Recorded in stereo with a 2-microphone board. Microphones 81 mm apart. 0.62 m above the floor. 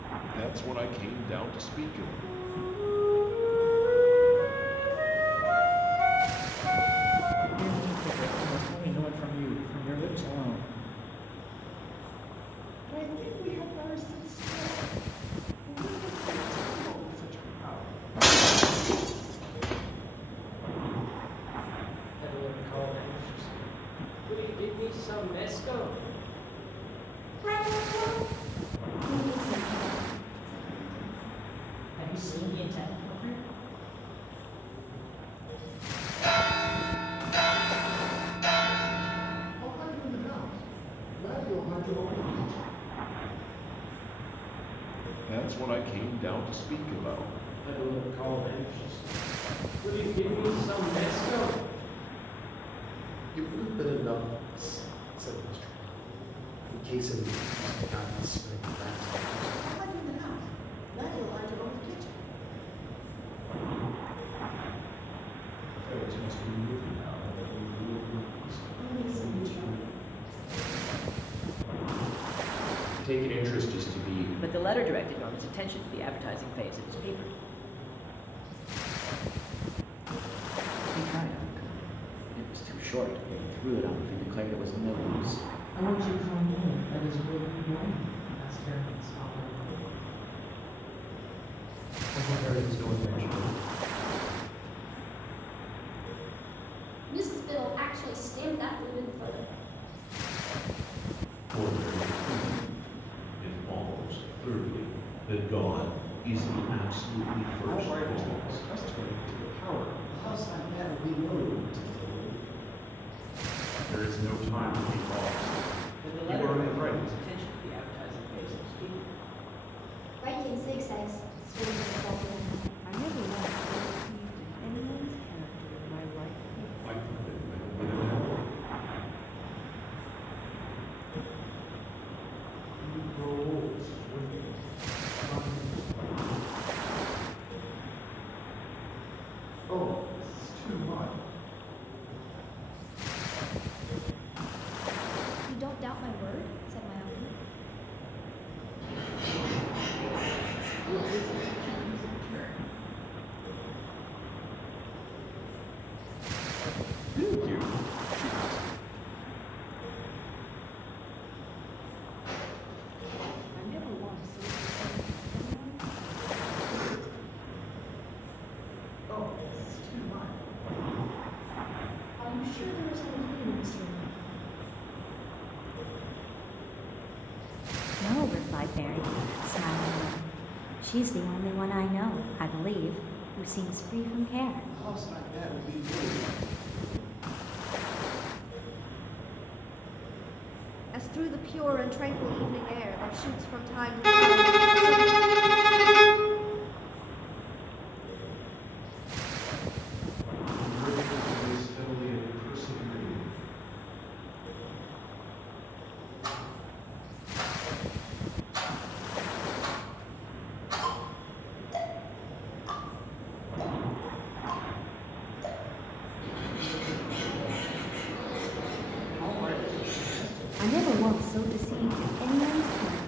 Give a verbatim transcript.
That's what I came down to speak of. We know it from you, from your lips alone. I think we have better sit still. We need to talk with such a crowd. Evelyn called anxiously. Could you give me some mesco? Have you seen the intent of her? I'll hide you in the house. Laddie will hide you over the beach. That's what I came down to speak about. Evelyn called anxiously. Could you give me some mesco? It would have been enough, said Mister Brown, in case any Mister County spring rats and I'll hide you in the house. Laddie will hide you over the kitchen. Affairs must be moving now that we've reopened the east. Only a simple trouble. To take an interest is to be... But the letter directed Norman's attention to the advertising phase of his paper. He tried on the coat. It was too short, but he threw it off and declared it was no use. I want you to call me in. That is really who you are, asked Harry in Scotland. Uncle Harry has no intention of it. Missus Biddle actually stamped that blue in photo. Poor Harry is brilliant. If almost, thirdly, that God is the absolutely first cause. Are customary to the power. A house like that will be no particular mood. There is no time to be lost. But the letter directed Norman's attention to the advertising phase of his paper. Writing zigzags swings and salty handwriting. I never once so received in anyone's character as my right paper. I thought it might have been an error. You grow old swiftly. Funny. Oh, this is too much. You don't doubt my word? Said my uncle. Well, this is such an amusing turn. Do you? She asked. I never once so received in anyone's character as my right paper. Oh, this is too much. Are you sure there is no clue, Mister Wickham? No, replied Mary, smiling a little. She's the only one I know, I believe, who seems free from care. A house like that will be no particular mood. As through the pure and tranquil evening air that shoots from time to time. Conversions are made steadily and perseveringly. I never once so deceived in anyone's character.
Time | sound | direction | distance
0.3 | a man speaking | 10° right (ahead or behind) | 0.8 m
2.2 | a flute | 40° right (ahead or behind) | 1.0 m
7.6 | a man speaking | 25° left (ahead or behind) | 0.8 m
12.9 | a woman speaking | 5° left (ahead or behind) | 1.5 m
18.1 | breaking glass | centre (ahead or behind) | 0.5 m
22.0 | a man speaking | 55° left (ahead or behind) | 1.5 m
27.4 | a cat meowing | 30° left (ahead or behind) | 1.2 m
29.1 | a woman speaking | 15° left (ahead or behind) | 1.7 m
32.0 | a man speaking | 60° left (ahead or behind) | 3.5 m
36.2 | a bell | 50° left (ahead or behind) | 3 m
39.6 | a man speaking | 70° left (ahead or behind) | 3.5 m
45.3 | a man speaking | 20° left (ahead or behind) | 0.9 m
47.5 | a man speaking | 55° left (ahead or behind) | 1.2 m
53.4 | a man speaking | 15° right (ahead or behind) | 1.5 m
59.6 | a man speaking | 55° right (ahead or behind) | 1.7 m
65.8 | a man speaking | 60° right (ahead or behind) | 2.5 m
68.8 | a woman speaking | 60° right (ahead or behind) | 3.5 m
73.0 | a man speaking | 5° right (ahead or behind) | 2.5 m
74.4 | a man speaking | 25° left (ahead or behind) | 0.7 m
81.0 | a man speaking | 25° right (ahead or behind) | 0.9 m
85.8 | a woman speaking | 40° left (ahead or behind) | 4 m
92.1 | a man speaking | 15° left (ahead or behind) | 2 m
97.1 | a woman speaking | 50° right (ahead or behind) | 1.6 m
101.5 | a man speaking | 30° left (ahead or behind) | 3 m
107.7 | a man speaking | 10° left (ahead or behind) | 1.1 m
110.1 | a man speaking | 80° left | 4 m
113.9 | a man speaking | 5° left (ahead or behind) | 2 m
116.0 | a man speaking | 10° right (ahead or behind) | 1.2 m
120.2 | a woman speaking | 40° left (ahead or behind) | 2.5 m
122.8 | a woman speaking | 30° left (ahead or behind) | 0.6 m
126.8 | a man speaking | 5° right (ahead or behind) | 2.5 m
132.8 | a man speaking | 45° left (ahead or behind) | 2.5 m
139.7 | a man speaking | 30° left (ahead or behind) | 1.7 m
145.5 | a woman speaking | 10° left (ahead or behind) | 0.7 m
148.8 | a bird | 60° left (ahead or behind) | 3.5 m
150.8 | a man speaking | 20° right (ahead or behind) | 1.1 m
157.2 | a man speaking | 10° right (ahead or behind) | 0.6 m
162.2 | footsteps | 60° left (ahead or behind) | 4 m
163.6 | a woman speaking | 10° right (ahead or behind) | 1.0 m
166.7 | a cough | 35° right (ahead or behind) | 0.7 m
169.1 | a man speaking | 50° left (ahead or behind) | 2.5 m
172.2 | a woman speaking | 75° left (ahead or behind) | 3.5 m
178.0 | a woman speaking | 25° left (ahead or behind) | 0.5 m
184.7 | a man speaking | 10° right (ahead or behind) | 1.7 m
190.9 | a woman speaking | 10° right (ahead or behind) | 0.7 m
194.0 | a violin | 5° left (ahead or behind) | 0.8 m
200.6 | a man speaking | 75° right (ahead or behind) | 3.5 m
206.2 | a rattle | 65° right (ahead or behind) | 2.5 m
210.8 | ticking | 65° left (ahead or behind) | 2 m
216.2 | a bird | 30° left (ahead or behind) | 2.5 m
219.2 | a man speaking | 25° right (ahead or behind) | 1.6 m
220.6 | a woman speaking | 25° right (ahead or behind) | 0.8 m